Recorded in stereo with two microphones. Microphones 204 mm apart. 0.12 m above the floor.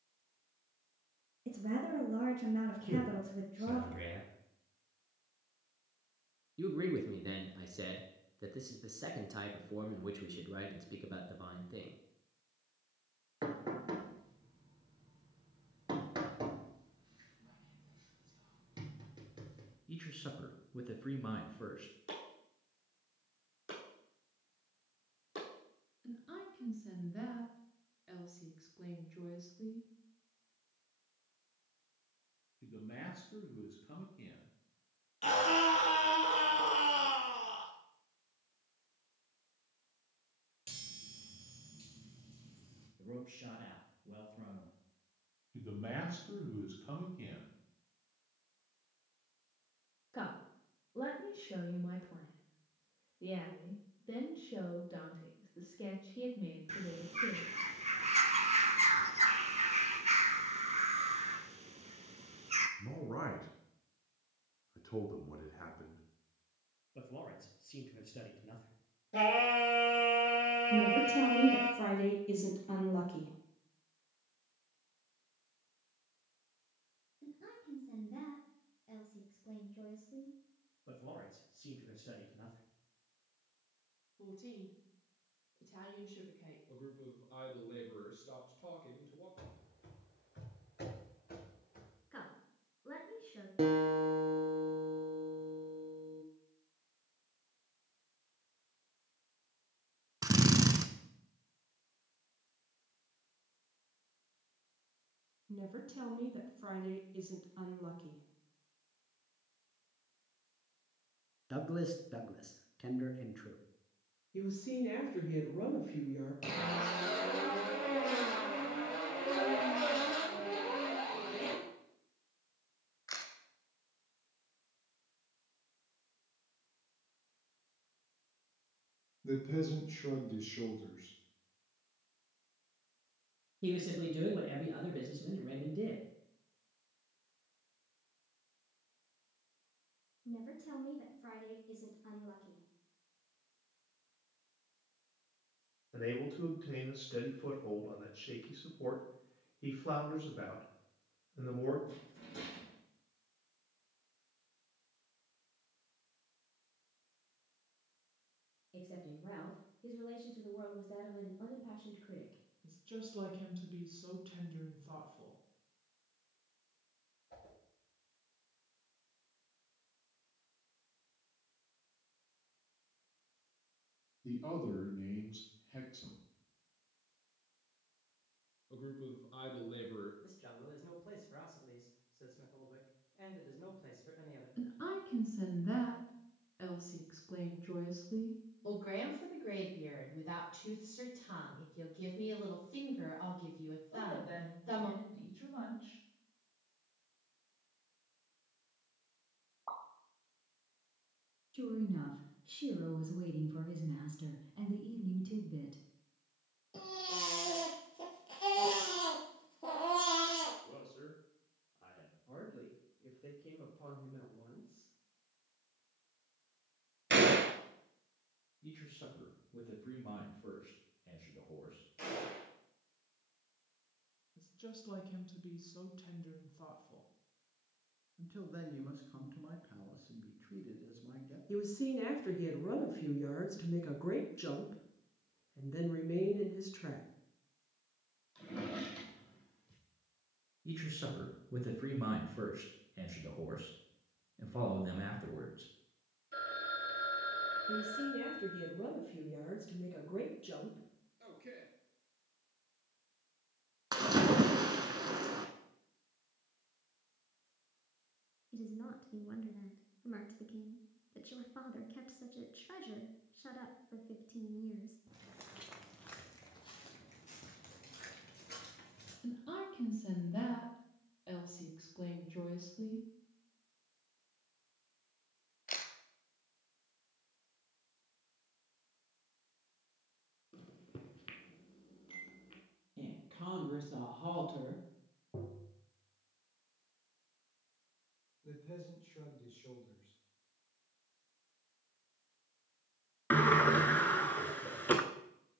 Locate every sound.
1.4 s a woman speaking: 35° right (ahead or behind), 1.5 m
2.9 s a man speaking: 65° right (ahead or behind), 2.5 m
6.6 s a man speaking: 20° right (ahead or behind), 1.1 m
13.4 s knocking: 20° right (ahead or behind), 1.3 m
19.9 s a man speaking: 5° left (ahead or behind), 1.1 m
22.1 s chopping: 75° left (ahead or behind), 4 m
26.0 s a woman speaking: centre (ahead or behind), 2.5 m
32.6 s a man speaking: 55° left (ahead or behind), 1.7 m
35.2 s a scream: 35° left (ahead or behind), 1.2 m
40.7 s a chime: 30° right (ahead or behind), 1.5 m
43.0 s a man speaking: 40° right (ahead or behind), 1.9 m
45.5 s a man speaking: 10° right (ahead or behind), 2.5 m
50.1 s a woman speaking: 20° left (ahead or behind), 2.5 m
56.7 s a bird: 35° right (ahead or behind), 0.5 m
62.8 s a man speaking: 15° left (ahead or behind), 1.3 m
67.0 s a man speaking: 45° left (ahead or behind), 2 m
69.1 s singing: 60° left (ahead or behind), 3 m
70.7 s a woman speaking: 30° left (ahead or behind), 2.5 m
77.2 s a woman speaking: 35° left (ahead or behind), 2.5 m
80.9 s a man speaking: 70° left (ahead or behind), 4 m
84.2 s a woman speaking: 55° left (ahead or behind), 3 m
86.7 s a man speaking: 55° left (ahead or behind), 3.5 m
89.4 s running footsteps: 80° left, 2.5 m; by 91.9 s 40° left (ahead or behind), 3 m
92.1 s a woman speaking: 5° left (ahead or behind), 1.8 m
93.6 s a guitar: 30° right (ahead or behind), 0.9 m
100.2 s a drill: 20° right (ahead or behind), 0.5 m
105.5 s a woman speaking: 25° right (ahead or behind), 1.3 m
111.5 s a man speaking: 5° left (ahead or behind), 1.2 m
114.3 s a woman speaking: 60° left (ahead or behind), 3 m
116.4 s a zipper: 40° left (ahead or behind), 2.5 m
123.1 s a camera shutter: 15° left (ahead or behind), 0.8 m
129.2 s a man speaking: 15° left (ahead or behind), 2.5 m
133.6 s a man speaking: 20° right (ahead or behind), 1.5 m
140.2 s a woman speaking: 70° left (ahead or behind), 5 m
145.9 s a man speaking: 60° left (ahead or behind), 4.5 m
151.9 s a rattle: 65° left (ahead or behind), 4.5 m
158.7 s a woman speaking: 25° left (ahead or behind), 2.5 m
162.6 s a woman speaking: 25° right (ahead or behind), 1.8 m
167.3 s a whoosh: 55° left (ahead or behind), 4 m
174.2 s a man speaking: 20° left (ahead or behind), 2.5 m
178.7 s a man speaking: 25° left (ahead or behind), 1.5 m
180.2 s a man speaking: 50° left (ahead or behind), 4.5 m
184.6 s a woman speaking: 10° left (ahead or behind), 1.4 m
188.6 s a woman speaking: 75° left (ahead or behind), 5 m
193.9 s a woman speaking: 65° left (ahead or behind), 5 m
199.7 s a pop: centre (ahead or behind), 2.5 m
201.5 s a woman speaking: 25° right (ahead or behind), 1.7 m
206.7 s a baby crying: 25° left (ahead or behind), 1.6 m
210.6 s a man speaking: 30° left (ahead or behind), 3.5 m
212.3 s a woman speaking: 25° left (ahead or behind), 3 m
217.1 s a gunshot: 65° right (ahead or behind), 0.5 m
218.6 s a man speaking: 55° left (ahead or behind), 3.5 m
222.0 s a gunshot: 50° left (ahead or behind), 3.5 m
224.4 s a woman speaking: 20° left (ahead or behind), 1.1 m
228.2 s a man speaking: 10° right (ahead or behind), 1.5 m
231.5 s a woman speaking: 15° left (ahead or behind), 1.3 m
238.3 s a drawer: 5° left (ahead or behind), 3 m
240.7 s a man speaking: 15° right (ahead or behind), 1.9 m
246.3 s a phone ringing: 55° right (ahead or behind), 1.8 m
247.7 s a woman speaking: 30° left (ahead or behind), 3 m
251.2 s a man speaking: 55° right (ahead or behind), 1.9 m
253.9 s a splash: 20° right (ahead or behind), 0.9 m
258.5 s a woman speaking: 10° left (ahead or behind), 1.1 m
265.1 s footsteps: 20° right (ahead or behind), 1.7 m; by 269.1 s 55° left (ahead or behind), 3.5 m
269.2 s a woman speaking: 25° left (ahead or behind), 3 m
275.7 s a camera shutter: 40° left (ahead or behind), 0.6 m
280.5 s a microwave: 25° left (ahead or behind), 1.0 m
283.0 s a woman speaking: 30° right (ahead or behind), 1.5 m
285.3 s tapping: 30° left (ahead or behind), 1.4 m
288.4 s a man speaking: 30° left (ahead or behind), 4.5 m
293.3 s a sliding door: 10° left (ahead or behind), 0.6 m